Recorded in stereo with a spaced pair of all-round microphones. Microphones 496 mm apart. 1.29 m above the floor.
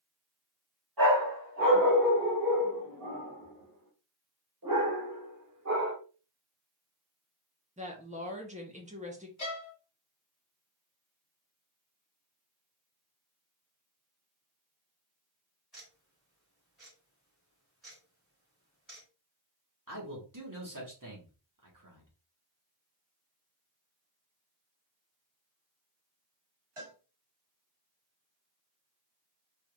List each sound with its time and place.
1.0 s a dog barking: 45° right (ahead or behind), 3 m; by 6.0 s 30° right (ahead or behind), 1.0 m
7.8 s a woman speaking: 15° right (ahead or behind), 1.2 m
9.4 s a violin: 70° left (ahead or behind), 1.3 m
15.7 s ticking: centre (ahead or behind), 3 m
19.9 s a man speaking: 40° right (ahead or behind), 1.8 m
26.8 s a cowbell: 75° right (ahead or behind), 1.6 m